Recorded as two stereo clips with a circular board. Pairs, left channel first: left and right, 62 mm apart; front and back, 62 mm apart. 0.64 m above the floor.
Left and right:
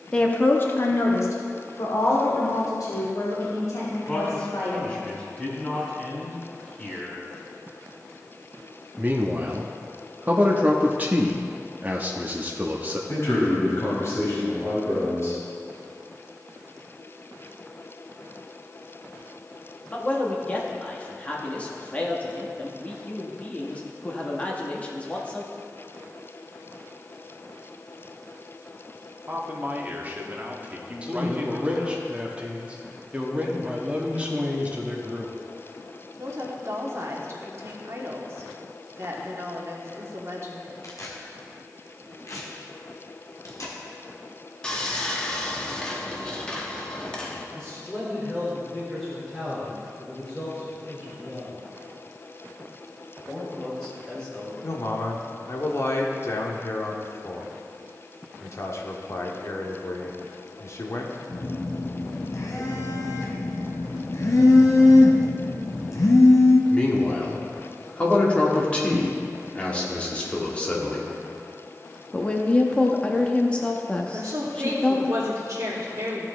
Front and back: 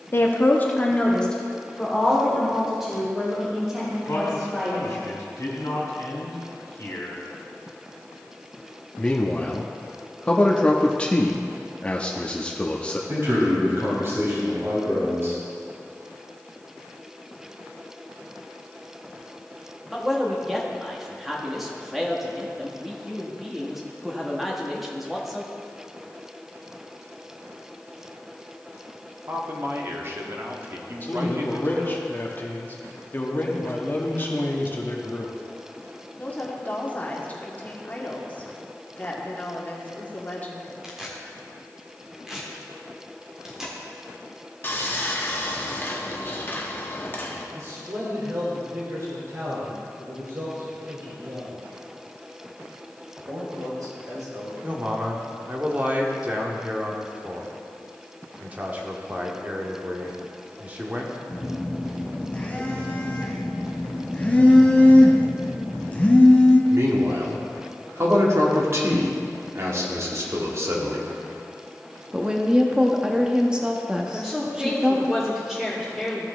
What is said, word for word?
They approached unnoticed, for all that the multitude were looking intently but towards his right. But his punishment did not end here. Meanwhile, how about a drop of tea? Asked Missus Phillips. Entering into conversational backgrounds. But whether we get life and happiness or fail to get them, we human beings who have imaginations want something. Hop in my airship and I'll take you right into the rich Baptines. They'll rent my loving swings to their group. Those are doll's eyes to retain idols. That, in all events, is the legend. A splendid health and vigorous vitality are the result of thinking well. Born looks as though. No, Mama, I will lie down here on the floor. Natasha replied irritably, and she went. Meanwhile, how about a drop of tea? Asked Missus Phillips suddenly. But when Leopold uttered himself thus, she felt it wasn't a chair to carry.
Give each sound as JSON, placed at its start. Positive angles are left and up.
{"t": 0.1, "sound": "a woman speaking", "azimuth_deg": 25, "distance_m": 0.9}
{"t": 4.1, "sound": "a man speaking", "azimuth_deg": 20, "distance_m": 2.5}
{"t": 9.0, "sound": "a man speaking", "azimuth_deg": -55, "distance_m": 0.6}
{"t": 13.1, "sound": "a man speaking", "azimuth_deg": 130, "distance_m": 3.0}
{"t": 19.9, "sound": "a man speaking", "azimuth_deg": 95, "distance_m": 1.1}
{"t": 29.3, "sound": "a man speaking", "azimuth_deg": -145, "distance_m": 1.1}
{"t": 31.0, "sound": "a man speaking", "azimuth_deg": -30, "distance_m": 1.1}
{"t": 36.1, "sound": "a woman speaking", "azimuth_deg": -60, "distance_m": 1.4}
{"t": 40.8, "sound": "tearing paper", "azimuth_deg": 100, "distance_m": 1.5}
{"t": 44.6, "sound": "sawing", "azimuth_deg": 25, "distance_m": 1.0}
{"t": 47.5, "sound": "a man speaking", "azimuth_deg": 170, "distance_m": 1.7}
{"t": 53.3, "sound": "a man speaking", "azimuth_deg": 170, "distance_m": 3.0}
{"t": 54.6, "sound": "a man speaking", "azimuth_deg": 120, "distance_m": 1.2}
{"t": 61.3, "sound": "a phone buzzing", "azimuth_deg": 70, "distance_m": 1.1}
{"t": 66.7, "sound": "a man speaking", "azimuth_deg": 155, "distance_m": 1.5}
{"t": 72.1, "sound": "a woman speaking", "azimuth_deg": 120, "distance_m": 0.6}
{"t": 74.1, "sound": "a woman speaking", "azimuth_deg": -85, "distance_m": 1.4}